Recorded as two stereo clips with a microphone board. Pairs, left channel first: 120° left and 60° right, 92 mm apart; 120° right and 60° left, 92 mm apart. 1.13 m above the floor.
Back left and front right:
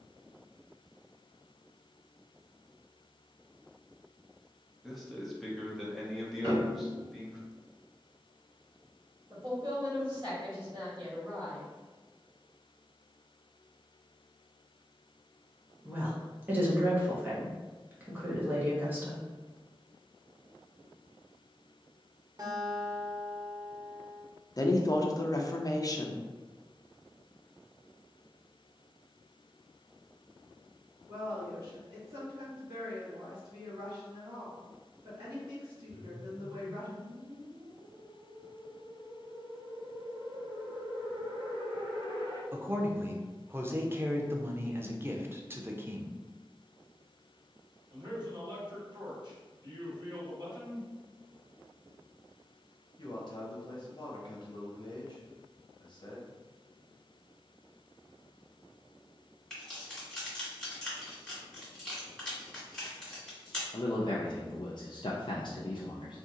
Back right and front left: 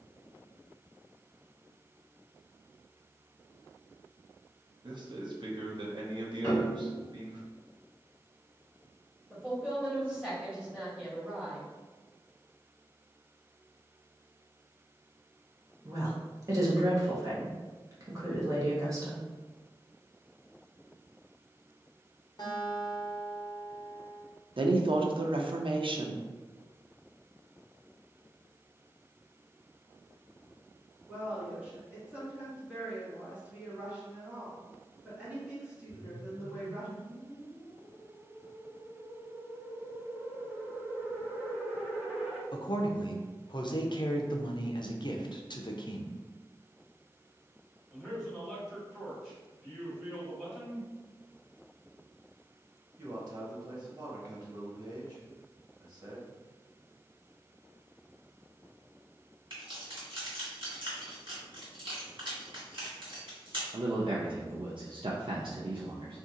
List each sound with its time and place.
4.8 s a man speaking: 30° left, 0.9 m
6.4 s a piano: 50° right, 1.7 m
9.3 s a woman speaking: 25° right, 1.9 m
15.8 s a woman speaking: 10° left, 1.2 m
22.4 s a guitar: 95° right, 1.0 m
24.6 s a woman speaking: 75° left, 0.5 m
31.1 s a woman speaking: 15° right, 1.5 m
35.9 s a whoosh: 25° right, 0.9 m
42.5 s a man speaking: 120° right, 0.5 m
47.9 s a man speaking: 25° right, 1.9 m
53.0 s a man speaking: 95° left, 1.2 m
59.5 s keys jangling: 35° left, 1.8 m
63.7 s a man speaking: 85° left, 0.5 m